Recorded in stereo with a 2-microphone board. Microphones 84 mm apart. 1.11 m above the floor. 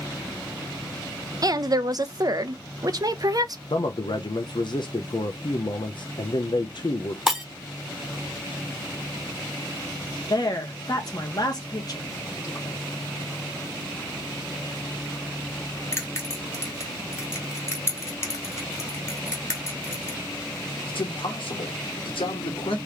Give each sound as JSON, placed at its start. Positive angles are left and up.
{"t": 1.4, "sound": "a woman speaking", "side_deg": -45, "distance_m": 0.5}
{"t": 3.7, "sound": "a man speaking", "side_deg": 65, "distance_m": 0.5}
{"t": 7.3, "sound": "breaking glass", "side_deg": -5, "distance_m": 0.9}
{"t": 10.3, "sound": "a woman speaking", "side_deg": 50, "distance_m": 1.2}
{"t": 15.9, "sound": "a bell", "side_deg": 30, "distance_m": 1.1}
{"t": 20.9, "sound": "a man speaking", "side_deg": 85, "distance_m": 1.3}